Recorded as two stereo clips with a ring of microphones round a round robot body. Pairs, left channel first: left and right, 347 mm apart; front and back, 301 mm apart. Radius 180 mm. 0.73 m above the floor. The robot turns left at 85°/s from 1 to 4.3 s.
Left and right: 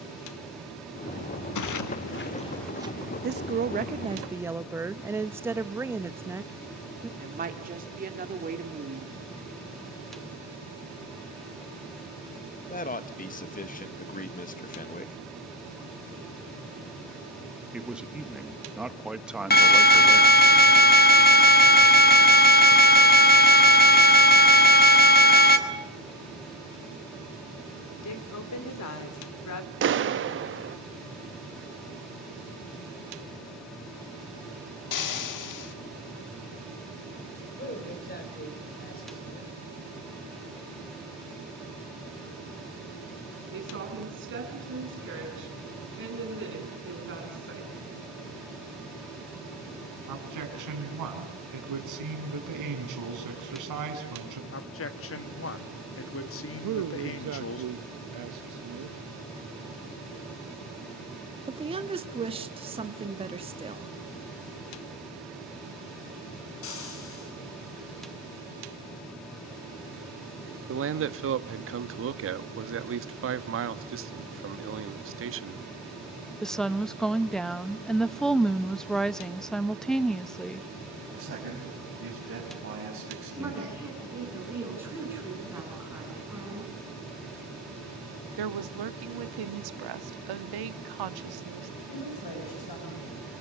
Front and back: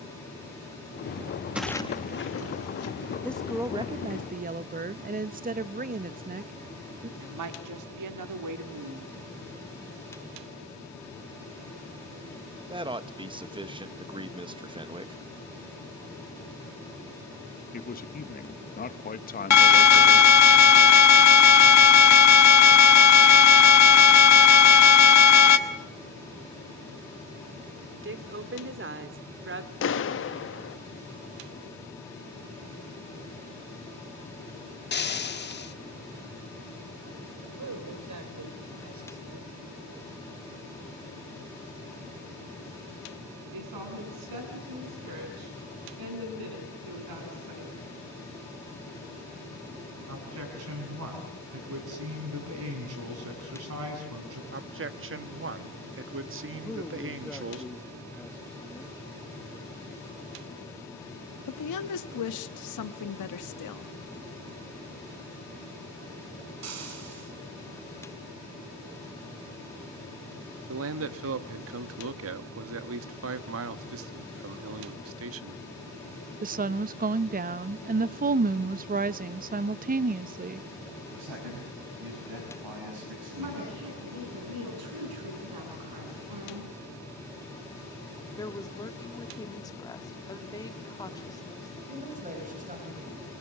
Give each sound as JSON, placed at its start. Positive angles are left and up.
{"t": 1.6, "sound": "a splash", "azimuth_deg": 95, "distance_m": 1.6}
{"t": 3.2, "sound": "a woman speaking", "azimuth_deg": -75, "distance_m": 0.7}
{"t": 7.2, "sound": "a woman speaking", "azimuth_deg": -155, "distance_m": 2.0}
{"t": 12.7, "sound": "a man speaking", "azimuth_deg": 125, "distance_m": 0.9}
{"t": 17.7, "sound": "a man speaking", "azimuth_deg": -5, "distance_m": 1.0}
{"t": 19.5, "sound": "an alarm", "azimuth_deg": 25, "distance_m": 1.6}
{"t": 28.0, "sound": "a woman speaking", "azimuth_deg": 130, "distance_m": 2.5}
{"t": 29.8, "sound": "a clap", "azimuth_deg": -40, "distance_m": 0.9}
{"t": 34.9, "sound": "frying", "azimuth_deg": 55, "distance_m": 1.4}
{"t": 37.6, "sound": "a man speaking", "azimuth_deg": 155, "distance_m": 4.0}
{"t": 43.5, "sound": "a woman speaking", "azimuth_deg": -150, "distance_m": 7.5}
{"t": 50.1, "sound": "a man speaking", "azimuth_deg": -130, "distance_m": 6.0}
{"t": 54.5, "sound": "a man speaking", "azimuth_deg": 135, "distance_m": 1.3}
{"t": 56.6, "sound": "a man speaking", "azimuth_deg": -85, "distance_m": 0.7}
{"t": 61.5, "sound": "a woman speaking", "azimuth_deg": -15, "distance_m": 1.0}
{"t": 66.6, "sound": "frying", "azimuth_deg": 145, "distance_m": 3.0}
{"t": 70.7, "sound": "a man speaking", "azimuth_deg": -140, "distance_m": 0.9}
{"t": 76.4, "sound": "a woman speaking", "azimuth_deg": 175, "distance_m": 0.5}
{"t": 81.1, "sound": "a man speaking", "azimuth_deg": -145, "distance_m": 5.5}
{"t": 83.4, "sound": "a woman speaking", "azimuth_deg": -175, "distance_m": 9.0}
{"t": 88.4, "sound": "a woman speaking", "azimuth_deg": -80, "distance_m": 1.2}
{"t": 91.9, "sound": "a man speaking", "azimuth_deg": 115, "distance_m": 6.0}